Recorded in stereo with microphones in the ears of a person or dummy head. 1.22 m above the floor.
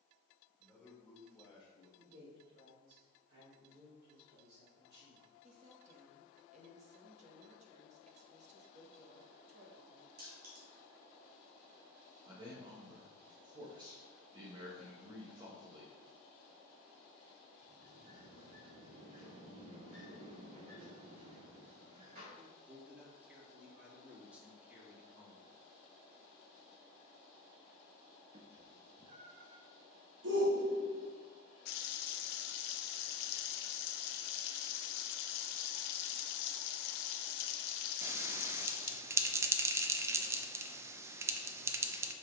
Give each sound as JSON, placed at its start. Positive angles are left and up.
{"t": 0.6, "sound": "a man speaking", "side_deg": 0, "distance_m": 3.0}
{"t": 2.0, "sound": "a man speaking", "side_deg": -55, "distance_m": 3.5}
{"t": 5.4, "sound": "a woman speaking", "side_deg": -45, "distance_m": 1.8}
{"t": 10.2, "sound": "crushing", "side_deg": -50, "distance_m": 1.7}
{"t": 12.3, "sound": "a man speaking", "side_deg": -25, "distance_m": 1.7}
{"t": 17.6, "sound": "a sliding door", "side_deg": -50, "distance_m": 4.0}
{"t": 22.4, "sound": "a man speaking", "side_deg": -5, "distance_m": 2.5}
{"t": 28.3, "sound": "a cat meowing", "side_deg": -35, "distance_m": 1.0}
{"t": 30.2, "sound": "a shout", "side_deg": -65, "distance_m": 1.4}
{"t": 31.6, "sound": "a running tap", "side_deg": 55, "distance_m": 0.6}
{"t": 38.0, "sound": "a bell", "side_deg": -15, "distance_m": 0.7}